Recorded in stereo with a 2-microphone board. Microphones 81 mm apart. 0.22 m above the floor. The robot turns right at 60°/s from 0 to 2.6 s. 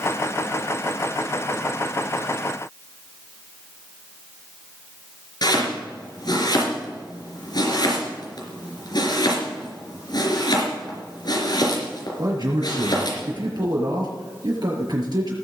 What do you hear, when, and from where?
5.4 s chopping: 55° left (ahead or behind), 3.5 m
12.2 s a man speaking: 55° right (ahead or behind), 5 m